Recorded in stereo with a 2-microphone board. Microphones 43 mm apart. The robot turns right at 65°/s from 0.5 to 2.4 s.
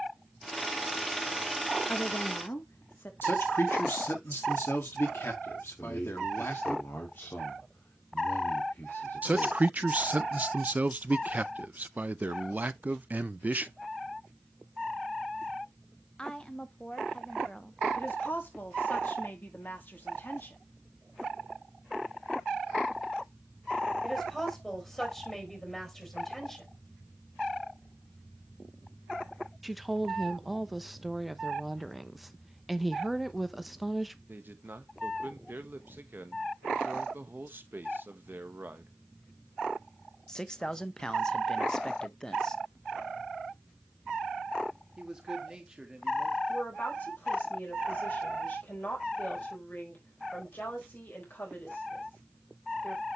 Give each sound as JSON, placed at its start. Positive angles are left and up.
{"t": 1.9, "sound": "a woman speaking", "azimuth_deg": 70, "distance_m": 1.3}
{"t": 3.2, "sound": "a man speaking", "side_deg": 60, "distance_m": 2.0}
{"t": 5.8, "sound": "a man speaking", "side_deg": 70, "distance_m": 2.5}
{"t": 9.2, "sound": "a man speaking", "side_deg": -40, "distance_m": 0.5}
{"t": 16.2, "sound": "a woman speaking", "side_deg": 20, "distance_m": 0.8}
{"t": 17.9, "sound": "a woman speaking", "side_deg": 50, "distance_m": 2.0}
{"t": 24.0, "sound": "a woman speaking", "side_deg": 10, "distance_m": 3.0}
{"t": 29.6, "sound": "a woman speaking", "side_deg": -5, "distance_m": 0.7}
{"t": 34.3, "sound": "a man speaking", "side_deg": -50, "distance_m": 1.2}
{"t": 40.3, "sound": "a man speaking", "side_deg": 20, "distance_m": 0.7}
{"t": 45.0, "sound": "a man speaking", "side_deg": -15, "distance_m": 2.0}
{"t": 46.5, "sound": "a woman speaking", "side_deg": 50, "distance_m": 4.0}